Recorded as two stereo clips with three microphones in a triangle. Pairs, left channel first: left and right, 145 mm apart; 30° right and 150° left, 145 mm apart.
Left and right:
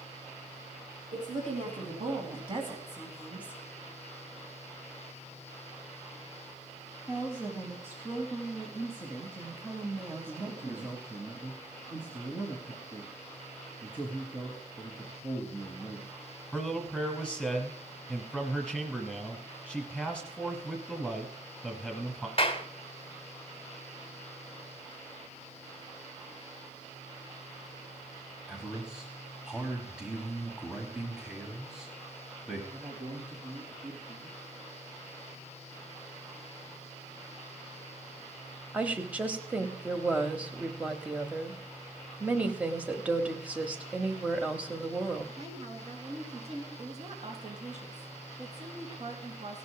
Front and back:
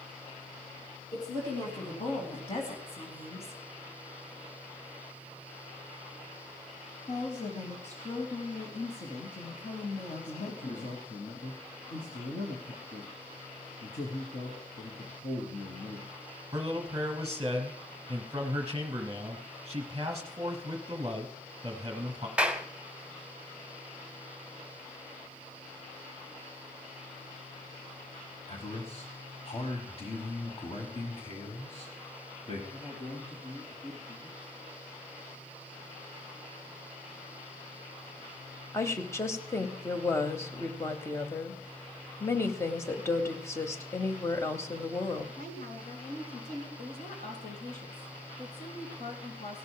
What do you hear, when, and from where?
1.1 s a woman speaking: 90° right, 3 m; by 3.5 s 10° right, 2 m
7.1 s a woman speaking: 20° right, 1.5 m
10.3 s a man speaking: 15° right, 1.7 m
16.5 s a man speaking: 170° right, 1.2 m
22.4 s a clap: 75° left, 0.9 m
28.5 s a man speaking: 5° right, 1.6 m
32.7 s a man speaking: 70° right, 4.5 m
38.7 s a woman speaking: 30° right, 0.9 m
45.4 s a woman speaking: 55° right, 3 m
46.8 s a woman speaking: 60° right, 3 m